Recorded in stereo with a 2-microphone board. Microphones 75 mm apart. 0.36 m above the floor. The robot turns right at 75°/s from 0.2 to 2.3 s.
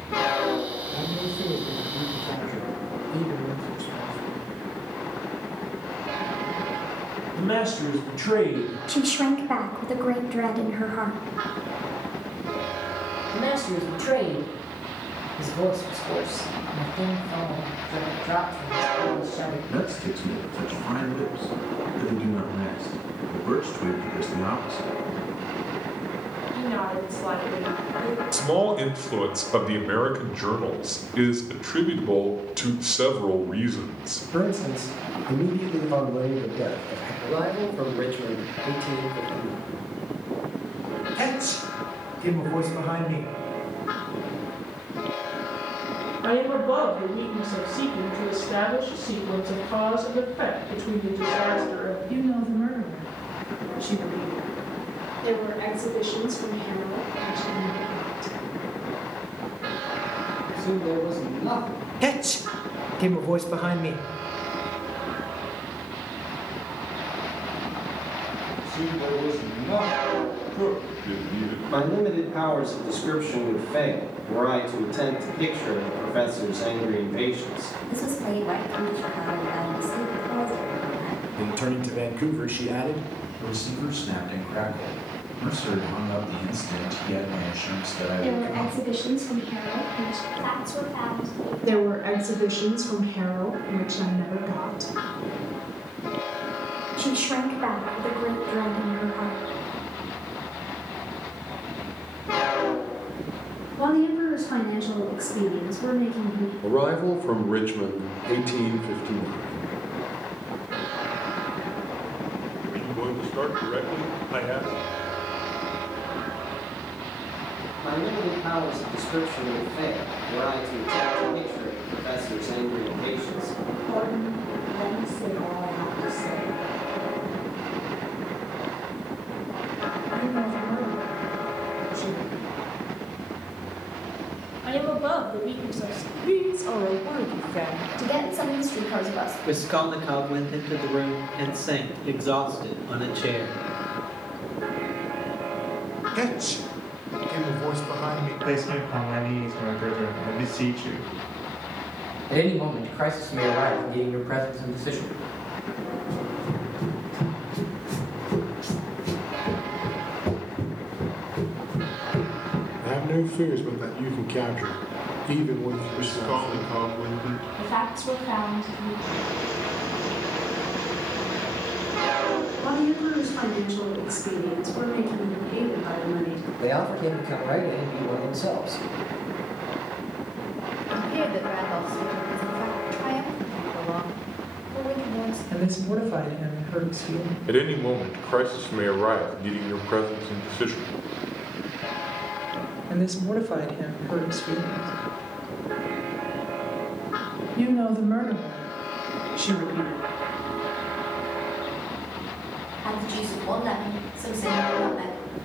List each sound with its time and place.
0.9 s a man speaking: 25° right, 1.7 m; by 4.5 s 85° left, 1.7 m
7.4 s a man speaking: 55° left (ahead or behind), 3 m
8.9 s a woman speaking: centre (ahead or behind), 1.6 m
13.3 s a man speaking: 50° left (ahead or behind), 1.9 m
19.7 s a man speaking: 15° left (ahead or behind), 2.5 m
26.5 s a woman speaking: 15° left (ahead or behind), 2.5 m
28.3 s a man speaking: 10° right (ahead or behind), 0.9 m
34.3 s a man speaking: 25° left (ahead or behind), 1.7 m
37.2 s a man speaking: 25° right (ahead or behind), 1.4 m
41.1 s a man speaking: 35° left (ahead or behind), 3 m
46.2 s a woman speaking: 50° left (ahead or behind), 2.5 m
52.1 s a woman speaking: 15° left (ahead or behind), 3 m
55.2 s a woman speaking: 75° left (ahead or behind), 3 m
60.5 s a man speaking: 70° left (ahead or behind), 2.5 m
62.0 s a man speaking: 5° left (ahead or behind), 0.8 m
68.6 s a man speaking: 55° left (ahead or behind), 2.5 m
71.7 s a man speaking: 30° left (ahead or behind), 3.5 m
77.9 s a woman speaking: 25° left (ahead or behind), 2 m
81.4 s a man speaking: 25° right (ahead or behind), 0.9 m
83.4 s a man speaking: 60° left (ahead or behind), 3 m
88.2 s a woman speaking: 10° left (ahead or behind), 2.5 m
90.3 s a woman speaking: 60° left (ahead or behind), 3.5 m
91.7 s a woman speaking: 45° right (ahead or behind), 1.5 m
97.0 s a woman speaking: 20° right (ahead or behind), 1.6 m
103.8 s a woman speaking: 70° left (ahead or behind), 3 m
106.6 s a man speaking: 30° left (ahead or behind), 1.0 m
112.7 s a man speaking: 15° left (ahead or behind), 0.8 m
117.8 s a man speaking: 55° left (ahead or behind), 2.5 m
123.9 s a woman speaking: 45° left (ahead or behind), 3.5 m
130.1 s a woman speaking: 35° left (ahead or behind), 1.5 m
134.6 s a woman speaking: centre (ahead or behind), 1.5 m
136.1 s a woman speaking: 25° left (ahead or behind), 0.9 m
138.0 s a woman speaking: 45° left (ahead or behind), 1.7 m
139.4 s a man speaking: 20° right (ahead or behind), 0.8 m
146.2 s a man speaking: centre (ahead or behind), 1.1 m
148.4 s a man speaking: centre (ahead or behind), 3 m
152.3 s a man speaking: 45° left (ahead or behind), 2.5 m
156.1 s running footsteps: 85° left, 4 m; by 162.7 s 10° left (ahead or behind), 3.5 m
162.8 s a man speaking: 25° left (ahead or behind), 0.8 m
165.9 s a man speaking: 10° right (ahead or behind), 1.3 m
167.6 s a woman speaking: 50° left (ahead or behind), 2.5 m
169.0 s boiling: 40° left (ahead or behind), 3.5 m
172.6 s a woman speaking: 40° left (ahead or behind), 3 m
176.6 s a man speaking: 60° left (ahead or behind), 1.7 m
180.9 s a woman speaking: 20° left (ahead or behind), 1.3 m
185.5 s a woman speaking: 25° right (ahead or behind), 1.4 m
187.5 s a man speaking: 20° left (ahead or behind), 0.8 m
192.9 s a woman speaking: 5° left (ahead or behind), 1.0 m
197.6 s a woman speaking: 20° right (ahead or behind), 1.5 m
202.8 s a woman speaking: 30° left (ahead or behind), 3 m